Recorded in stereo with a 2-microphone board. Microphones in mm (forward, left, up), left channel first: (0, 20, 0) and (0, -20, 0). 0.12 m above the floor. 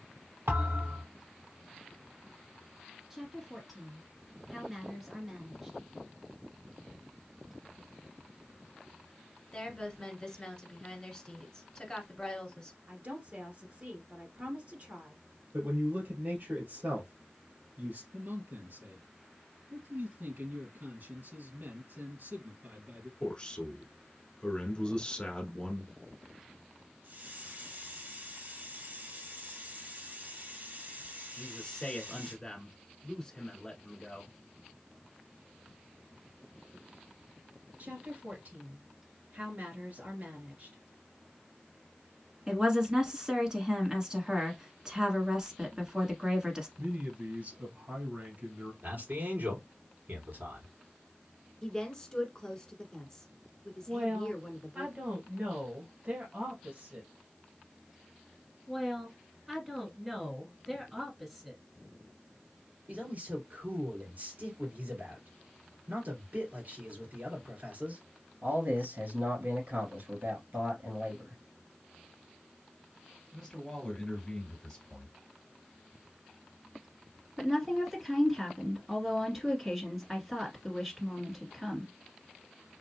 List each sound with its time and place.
0.5 s a thud: 80° right, 2.5 m
3.1 s a woman speaking: 10° right (ahead or behind), 1.7 m
9.5 s a woman speaking: 15° left (ahead or behind), 1.2 m
12.9 s a woman speaking: 40° right (ahead or behind), 1.5 m
15.5 s a man speaking: 60° right (ahead or behind), 2 m
18.1 s a man speaking: 55° right (ahead or behind), 2.5 m
23.2 s a man speaking: 25° left (ahead or behind), 1.1 m
27.0 s a hiss: 55° right (ahead or behind), 1.8 m
31.3 s a man speaking: 20° left (ahead or behind), 1.3 m
37.8 s a woman speaking: 45° right (ahead or behind), 2.0 m
42.5 s a woman speaking: 20° right (ahead or behind), 1.1 m
46.8 s a man speaking: 50° right (ahead or behind), 1.8 m
48.8 s a man speaking: 55° right (ahead or behind), 3 m
51.6 s a woman speaking: 20° left (ahead or behind), 1.1 m
53.9 s a woman speaking: 35° right (ahead or behind), 1.7 m
58.7 s a woman speaking: 5° right (ahead or behind), 1.3 m
62.9 s a man speaking: 45° right (ahead or behind), 2.5 m
68.4 s a man speaking: 60° right (ahead or behind), 3 m
73.3 s a man speaking: 5° left (ahead or behind), 1.8 m
77.4 s a woman speaking: 5° right (ahead or behind), 1.6 m